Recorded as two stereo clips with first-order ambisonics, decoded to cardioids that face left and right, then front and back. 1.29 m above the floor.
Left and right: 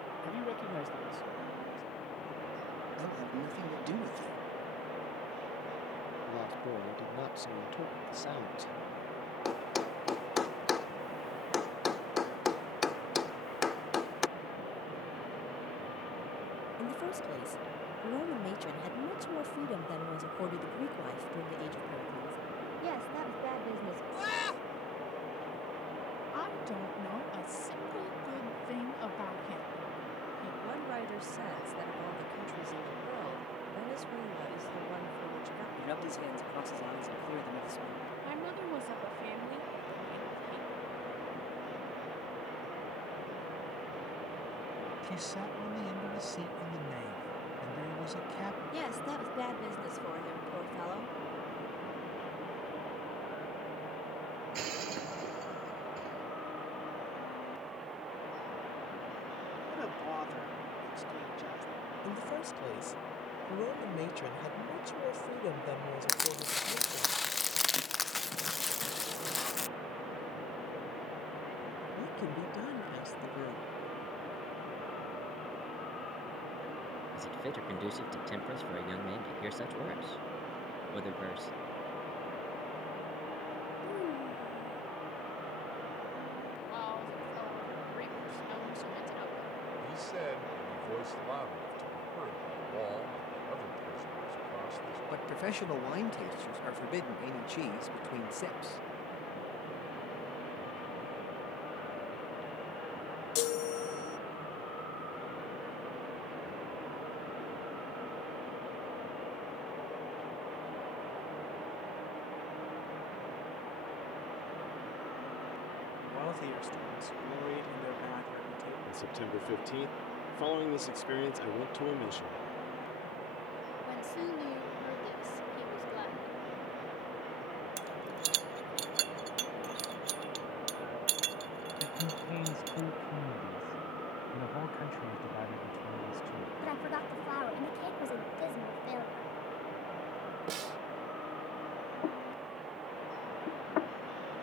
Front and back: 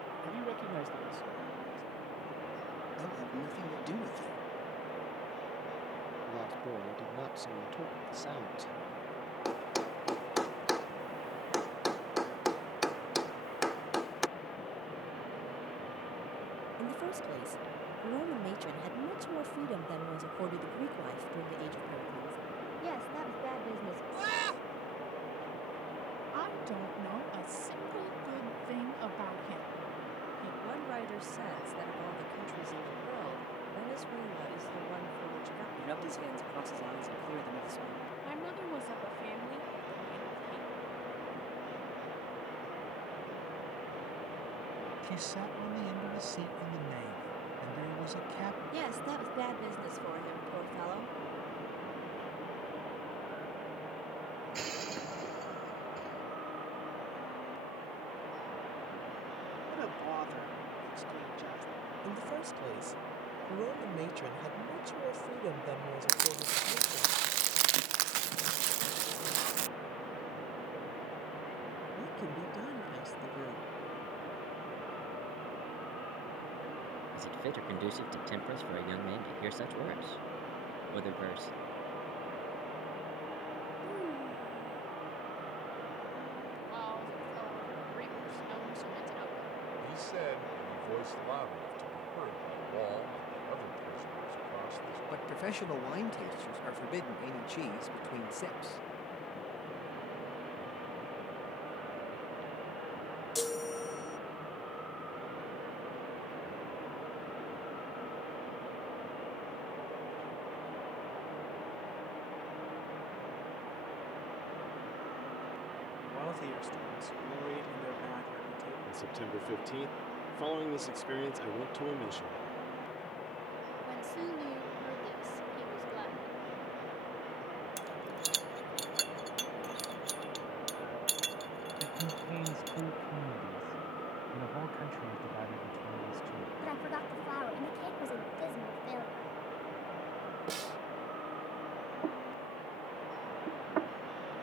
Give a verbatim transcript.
Have you recognized this? I'll have nothing to do with it. The last boy did not seem to talk with the sounds. In the first place, the Roman matron had much more freedom than was accorded the Greek wife during the age of Pericles. Yes, that was bad business. Ah! I don't know a single good thing about him. One writer says that of all the countries in the world, Venezuela is the one for which God. He rubbed his hands across his eyes and cleared them of smoke. My mother was of a family with the name of him. She sat on the end of a seat in the nave, and there was a cap. Yes, that was bad business for him, poor fellow. What a bother, exclaimed Jasper. In the first place, the Roman matron had much more freedom than was accorded to matron. What can be done? Asked the girl. Is it fit or conducive to temperance for a young man to hear such words? Or the verse? Well, the fellow with a great stone cemented up. He said, and he voiced loud enough to be heard by Wall and the other prisoners across the street. But professional wine tasters are forbidden any cheese between sips. Wealthier students gloried in their bad reputation. On September fifteenth, following this experience, I went to a mission. When Su Lu heard this, he was glad. It contains two communities, and the whole country is divided between these two. But I forgot the flour, and the cake was a dismal failure.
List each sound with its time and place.
0.2 s a man speaking: 90° left; by 2.6 s 170° right
3.0 s a man speaking: 85° right
6.3 s a man speaking: 100° left
9.4 s a thud: 80° left
16.8 s a woman speaking: 140° left
22.8 s a woman speaking: 105° right
24.1 s a scream: 155° left
26.3 s a woman speaking: 160° left
30.6 s a woman speaking: 130° right
35.8 s a man speaking: 120° left
38.2 s a woman speaking: 95° right
45.0 s a man speaking: 175° right
48.7 s a woman speaking: 165° left
54.5 s breaking glass: 120° right
59.7 s a woman speaking: 170° left
62.0 s a woman speaking: 130° left
66.1 s crushing: 170° left
72.0 s a woman speaking: 90° left
77.1 s a man speaking: 175° right
83.8 s a child speaking: 105° left
86.6 s a woman speaking: 120° left
89.8 s a man speaking: 160° right
95.1 s a man speaking: 55° left
103.3 s a chime: 80° left
116.0 s a man speaking: 95° left
118.9 s a man speaking: 90° left
123.9 s a woman speaking: 110° left
127.8 s a rattle: 105° right
131.8 s a man speaking: 125° left
136.6 s a woman speaking: 60° left
140.5 s a snare drum: 125° right
142.0 s knocking: 130° left